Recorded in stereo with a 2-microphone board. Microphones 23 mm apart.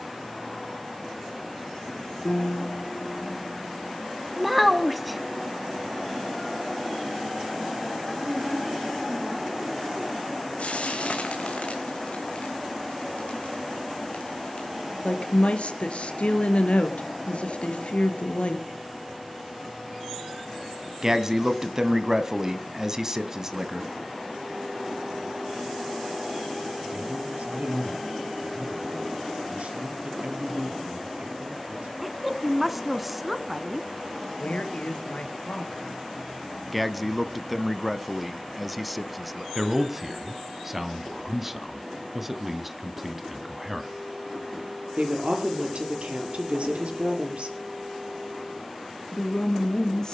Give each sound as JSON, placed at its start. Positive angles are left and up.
{"t": 2.2, "sound": "a piano", "side_deg": 50, "distance_m": 2.5}
{"t": 4.4, "sound": "a child speaking", "side_deg": 0, "distance_m": 0.6}
{"t": 8.2, "sound": "a woman speaking", "side_deg": -20, "distance_m": 6.5}
{"t": 10.6, "sound": "frying", "side_deg": 70, "distance_m": 2.5}
{"t": 15.0, "sound": "a woman speaking", "side_deg": 65, "distance_m": 3.0}
{"t": 21.0, "sound": "a man speaking", "side_deg": -20, "distance_m": 1.4}
{"t": 26.9, "sound": "a man speaking", "side_deg": -70, "distance_m": 4.5}
{"t": 32.0, "sound": "a woman speaking", "side_deg": -5, "distance_m": 1.4}
{"t": 34.4, "sound": "a man speaking", "side_deg": 65, "distance_m": 3.5}
{"t": 36.7, "sound": "a man speaking", "side_deg": 5, "distance_m": 1.1}
{"t": 39.5, "sound": "a man speaking", "side_deg": -10, "distance_m": 1.2}
{"t": 45.0, "sound": "a woman speaking", "side_deg": -60, "distance_m": 5.0}
{"t": 49.1, "sound": "a woman speaking", "side_deg": 30, "distance_m": 2.0}